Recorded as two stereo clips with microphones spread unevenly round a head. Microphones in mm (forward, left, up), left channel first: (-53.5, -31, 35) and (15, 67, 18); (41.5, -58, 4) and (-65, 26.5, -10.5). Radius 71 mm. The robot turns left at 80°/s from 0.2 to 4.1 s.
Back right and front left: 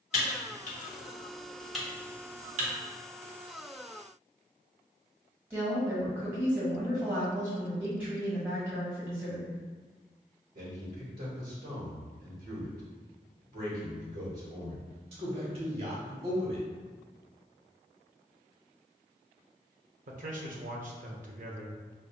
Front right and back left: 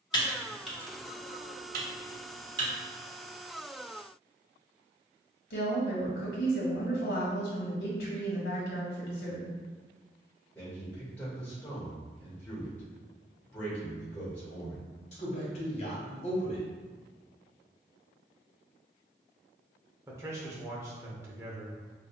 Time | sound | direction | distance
0.1 | typing on a keyboard | 90° right | 0.8 m
5.5 | a woman speaking | 20° right | 1.4 m
10.6 | a man speaking | 40° left | 1.6 m
15.1 | a man speaking | 10° left | 1.2 m
20.1 | a man speaking | 65° left | 0.8 m